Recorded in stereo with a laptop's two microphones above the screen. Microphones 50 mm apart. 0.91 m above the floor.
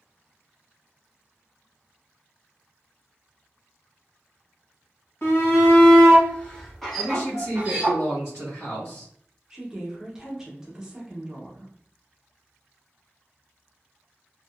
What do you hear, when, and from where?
5.2 s a shout: 55° left (ahead or behind), 1.2 m; by 8.0 s 30° right (ahead or behind), 1.1 m
7.0 s a man speaking: 55° left (ahead or behind), 1.3 m
9.5 s a woman speaking: 15° right (ahead or behind), 0.7 m